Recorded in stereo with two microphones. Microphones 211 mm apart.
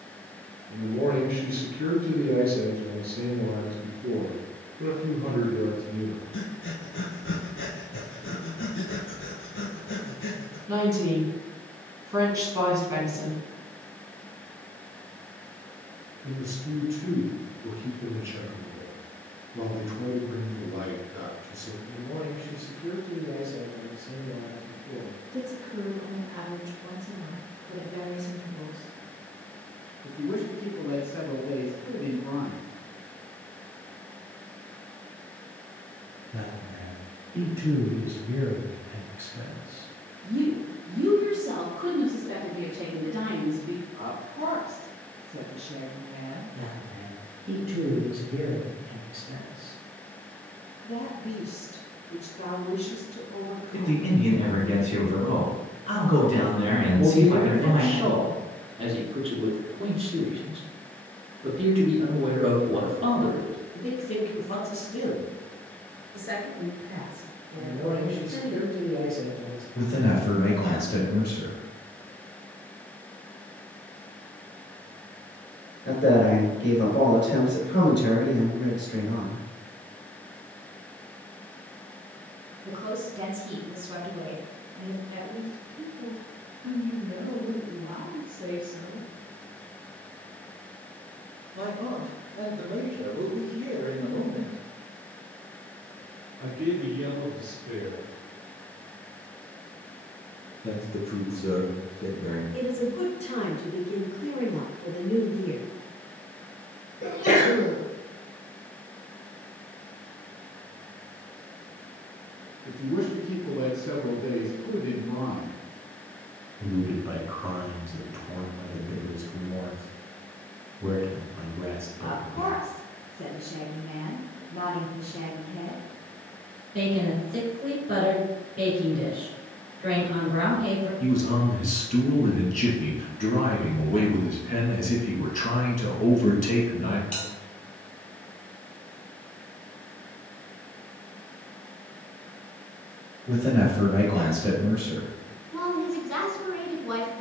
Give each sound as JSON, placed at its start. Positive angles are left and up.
{"t": 0.7, "sound": "a man speaking", "side_deg": -45, "distance_m": 1.8}
{"t": 6.3, "sound": "breathing", "side_deg": 75, "distance_m": 0.9}
{"t": 10.7, "sound": "a woman speaking", "side_deg": -15, "distance_m": 1.5}
{"t": 16.2, "sound": "a man speaking", "side_deg": -15, "distance_m": 1.5}
{"t": 21.8, "sound": "a man speaking", "side_deg": 35, "distance_m": 1.4}
{"t": 25.3, "sound": "a woman speaking", "side_deg": -15, "distance_m": 1.5}
{"t": 30.0, "sound": "a man speaking", "side_deg": 10, "distance_m": 1.3}
{"t": 36.3, "sound": "a man speaking", "side_deg": -10, "distance_m": 2.0}
{"t": 40.2, "sound": "a woman speaking", "side_deg": -50, "distance_m": 1.9}
{"t": 44.0, "sound": "a woman speaking", "side_deg": -30, "distance_m": 1.6}
{"t": 46.5, "sound": "a man speaking", "side_deg": -30, "distance_m": 1.5}
{"t": 50.8, "sound": "a woman speaking", "side_deg": 30, "distance_m": 1.4}
{"t": 53.7, "sound": "a man speaking", "side_deg": 35, "distance_m": 1.9}
{"t": 57.0, "sound": "a man speaking", "side_deg": -30, "distance_m": 1.6}
{"t": 63.8, "sound": "a man speaking", "side_deg": 35, "distance_m": 1.3}
{"t": 66.1, "sound": "a woman speaking", "side_deg": -50, "distance_m": 1.8}
{"t": 67.6, "sound": "a man speaking", "side_deg": -15, "distance_m": 1.5}
{"t": 69.7, "sound": "a man speaking", "side_deg": 50, "distance_m": 2.0}
{"t": 75.8, "sound": "a man speaking", "side_deg": 55, "distance_m": 1.9}
{"t": 82.7, "sound": "a woman speaking", "side_deg": -25, "distance_m": 1.3}
{"t": 85.1, "sound": "a woman speaking", "side_deg": -25, "distance_m": 1.6}
{"t": 91.5, "sound": "a man speaking", "side_deg": -45, "distance_m": 2.0}
{"t": 96.4, "sound": "a man speaking", "side_deg": -40, "distance_m": 1.8}
{"t": 100.6, "sound": "a man speaking", "side_deg": 30, "distance_m": 1.1}
{"t": 102.5, "sound": "a woman speaking", "side_deg": 30, "distance_m": 2.0}
{"t": 107.0, "sound": "a sneeze", "side_deg": 40, "distance_m": 1.8}
{"t": 112.7, "sound": "a man speaking", "side_deg": 15, "distance_m": 1.6}
{"t": 116.6, "sound": "a man speaking", "side_deg": -10, "distance_m": 1.1}
{"t": 122.0, "sound": "a woman speaking", "side_deg": 30, "distance_m": 1.4}
{"t": 126.7, "sound": "a woman speaking", "side_deg": -40, "distance_m": 1.9}
{"t": 131.0, "sound": "a man speaking", "side_deg": 40, "distance_m": 1.3}
{"t": 137.1, "sound": "a bell", "side_deg": 5, "distance_m": 2.0}
{"t": 143.3, "sound": "a man speaking", "side_deg": -10, "distance_m": 1.9}
{"t": 145.5, "sound": "a woman speaking", "side_deg": 0, "distance_m": 1.6}